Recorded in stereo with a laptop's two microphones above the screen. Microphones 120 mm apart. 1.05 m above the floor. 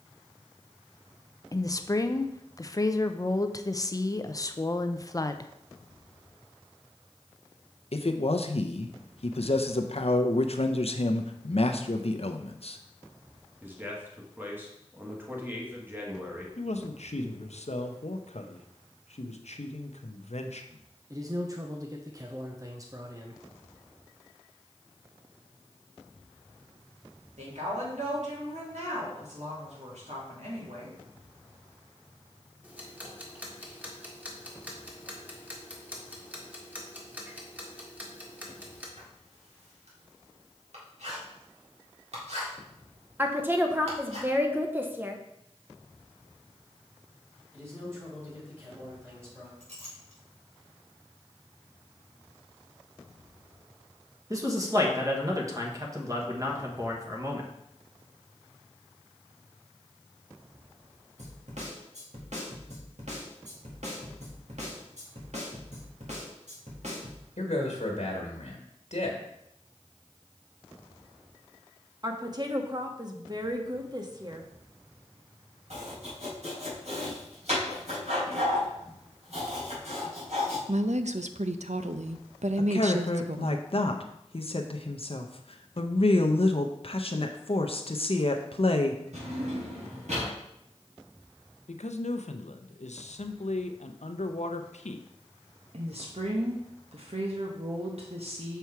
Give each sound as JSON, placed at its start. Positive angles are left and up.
{"t": 1.5, "sound": "a woman speaking", "side_deg": 30, "distance_m": 0.5}
{"t": 7.9, "sound": "a man speaking", "side_deg": 60, "distance_m": 0.7}
{"t": 13.6, "sound": "a man speaking", "side_deg": -15, "distance_m": 1.3}
{"t": 16.6, "sound": "a man speaking", "side_deg": 70, "distance_m": 0.7}
{"t": 21.1, "sound": "a man speaking", "side_deg": -30, "distance_m": 0.7}
{"t": 27.4, "sound": "a woman speaking", "side_deg": -75, "distance_m": 2.5}
{"t": 32.6, "sound": "ticking", "side_deg": -15, "distance_m": 1.8}
{"t": 39.0, "sound": "writing", "side_deg": -70, "distance_m": 2.0}
{"t": 43.2, "sound": "a woman speaking", "side_deg": -15, "distance_m": 0.8}
{"t": 47.5, "sound": "a man speaking", "side_deg": -20, "distance_m": 2.5}
{"t": 49.6, "sound": "a clink", "side_deg": -80, "distance_m": 4.0}
{"t": 54.3, "sound": "a man speaking", "side_deg": -30, "distance_m": 1.2}
{"t": 61.2, "sound": "a snare drum", "side_deg": -75, "distance_m": 2.0}
{"t": 67.4, "sound": "a man speaking", "side_deg": 70, "distance_m": 1.6}
{"t": 72.0, "sound": "a woman speaking", "side_deg": -35, "distance_m": 1.3}
{"t": 75.7, "sound": "chopping", "side_deg": -70, "distance_m": 4.5}
{"t": 80.7, "sound": "a woman speaking", "side_deg": -80, "distance_m": 0.6}
{"t": 82.6, "sound": "a woman speaking", "side_deg": 55, "distance_m": 0.6}
{"t": 89.1, "sound": "a drawer", "side_deg": -75, "distance_m": 4.0}
{"t": 91.7, "sound": "a man speaking", "side_deg": 75, "distance_m": 0.7}
{"t": 95.7, "sound": "a woman speaking", "side_deg": -60, "distance_m": 1.0}